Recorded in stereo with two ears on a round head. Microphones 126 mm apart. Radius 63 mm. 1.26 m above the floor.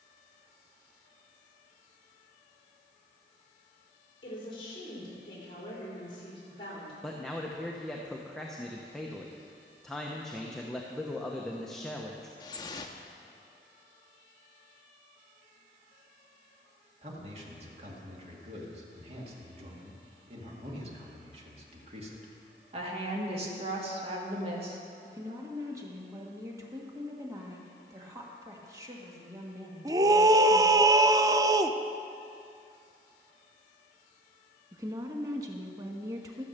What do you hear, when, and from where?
4.2 s a woman speaking: 35° left (ahead or behind), 4.5 m
7.0 s a man speaking: 5° left (ahead or behind), 0.9 m
12.4 s dripping: 30° left (ahead or behind), 0.9 m
17.0 s a man speaking: 45° right (ahead or behind), 2 m
22.7 s a woman speaking: 45° right (ahead or behind), 2 m
25.1 s a woman speaking: 25° right (ahead or behind), 1.8 m
29.9 s a scream: 25° right (ahead or behind), 0.5 m
34.7 s a woman speaking: 25° right (ahead or behind), 1.2 m